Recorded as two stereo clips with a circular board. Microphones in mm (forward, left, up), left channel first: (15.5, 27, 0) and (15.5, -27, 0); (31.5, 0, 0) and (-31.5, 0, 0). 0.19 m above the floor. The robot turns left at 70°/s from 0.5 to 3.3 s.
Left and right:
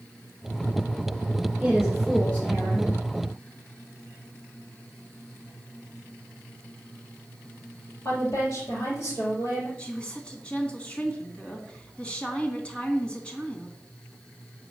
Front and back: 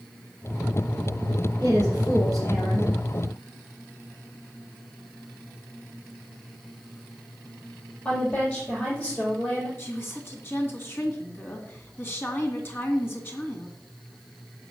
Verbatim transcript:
It is a fool's errand. On the bench behind the stove lay a... She was such a gentle, shrinking girl, as shy and retiring as a child.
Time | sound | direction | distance
1.6 | a woman speaking | 150° right | 4.5 m
8.1 | a woman speaking | 70° left | 5.5 m
9.8 | a woman speaking | 30° left | 2 m